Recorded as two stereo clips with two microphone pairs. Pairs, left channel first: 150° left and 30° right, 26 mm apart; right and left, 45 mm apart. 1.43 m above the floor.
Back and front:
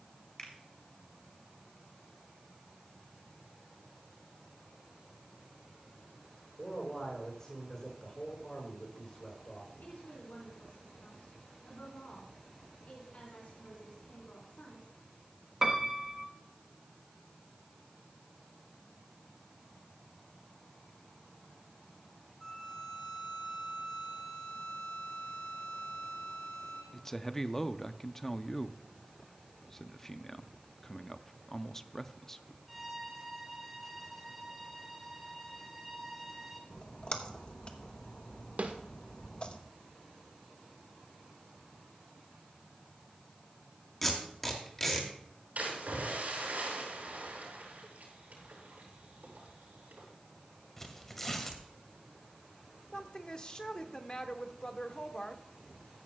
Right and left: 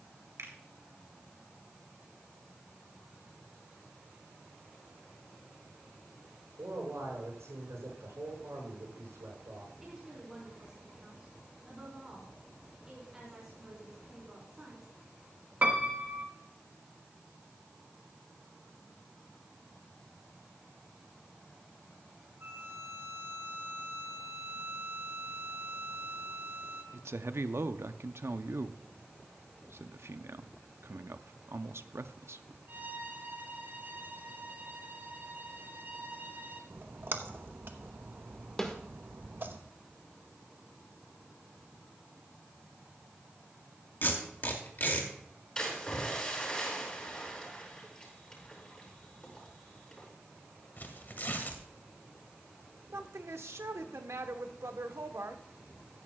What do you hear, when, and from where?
0.4 s a finger snap: 85° left, 2.5 m
6.6 s a man speaking: 85° left, 6 m
9.8 s a woman speaking: 170° left, 4.5 m
15.6 s a piano: 40° left, 1.5 m
22.4 s a violin: 80° left, 3.5 m
26.9 s a man speaking: 70° left, 0.6 m
32.7 s a violin: 55° left, 2.0 m
36.7 s a splash: 110° left, 1.0 m
38.6 s a snare drum: 10° right, 1.5 m
44.0 s tape being pulled: 130° right, 2.5 m
45.5 s a splash: 20° right, 6.5 m
50.8 s tearing paper: 135° right, 1.7 m
52.9 s a woman speaking: 90° left, 1.2 m